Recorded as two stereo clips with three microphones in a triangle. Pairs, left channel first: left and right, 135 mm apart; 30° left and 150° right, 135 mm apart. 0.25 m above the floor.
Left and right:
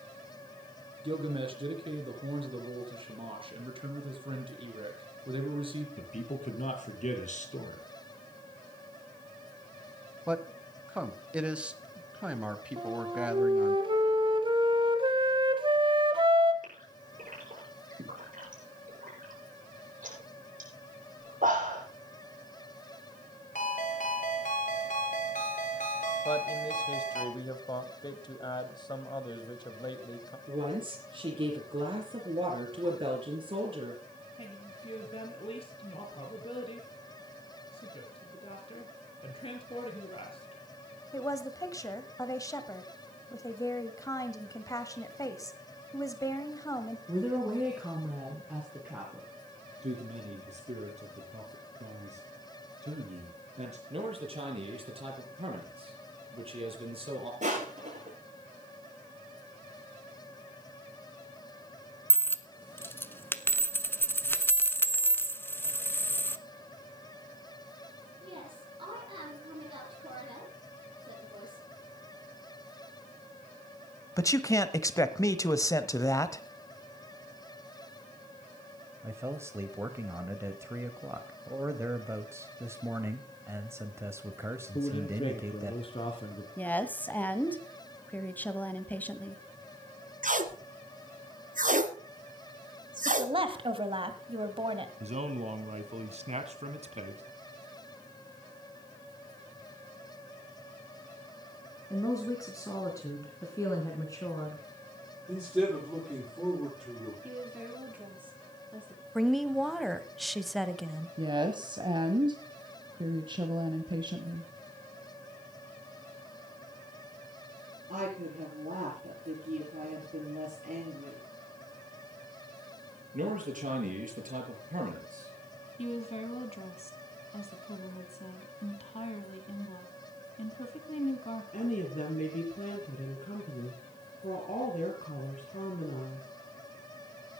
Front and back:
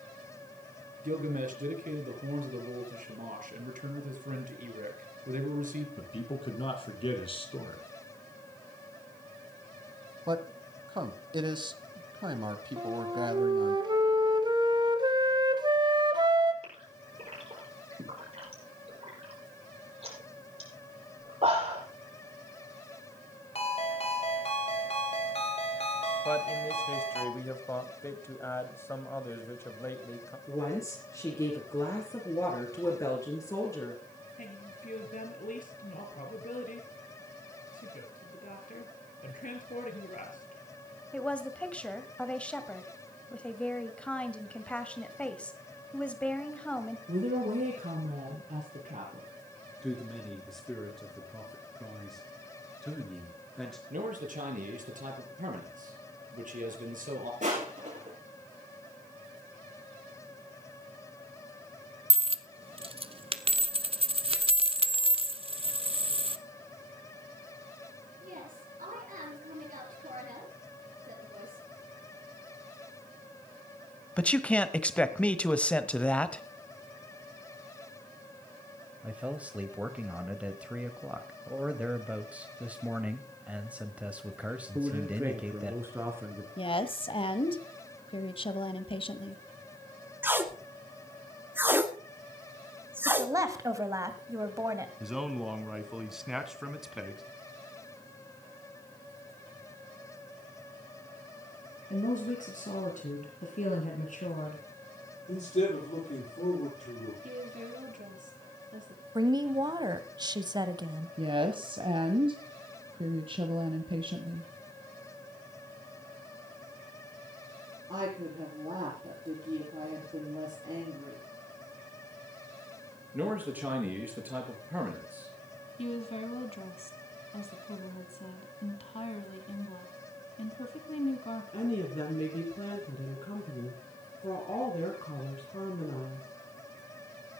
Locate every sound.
1.0 s a man speaking: 140° right, 4 m
6.0 s a man speaking: 75° left, 3.5 m
10.3 s a man speaking: 165° right, 1.2 m
12.8 s a flute: 115° right, 1.4 m
16.6 s a gasp: 105° right, 7.5 m
23.6 s a ringtone: 70° left, 2.5 m
26.2 s a man speaking: 85° left, 1.5 m
30.5 s a woman speaking: 40° right, 4.5 m
34.4 s a woman speaking: 45° left, 4.5 m
41.1 s a woman speaking: 100° left, 1.6 m
47.1 s a woman speaking: 170° right, 3.5 m
49.8 s a man speaking: 55° right, 4.5 m
53.9 s a man speaking: 135° right, 5 m
57.4 s crushing: 120° right, 8 m
62.1 s a dropped coin: 165° left, 0.7 m
68.2 s a woman speaking: 140° right, 5.5 m
74.2 s a man speaking: 100° left, 1.0 m
79.0 s a man speaking: 90° right, 1.2 m
84.7 s a man speaking: 140° left, 3 m
86.6 s a woman speaking: 20° left, 1.2 m
90.2 s tape being pulled: 75° right, 1.2 m
93.0 s a woman speaking: 95° right, 1.9 m
95.0 s a man speaking: 65° right, 1.9 m
101.9 s a woman speaking: 25° left, 3 m
105.3 s a man speaking: straight ahead, 9.5 m
107.2 s a woman speaking: 165° right, 7 m
109.2 s a woman speaking: straight behind, 1.1 m
111.2 s a woman speaking: 125° right, 1.3 m
117.9 s a woman speaking: 95° right, 6 m
123.1 s a man speaking: 75° right, 5 m
125.8 s a woman speaking: 60° left, 2.5 m
131.5 s a woman speaking: 70° left, 3.5 m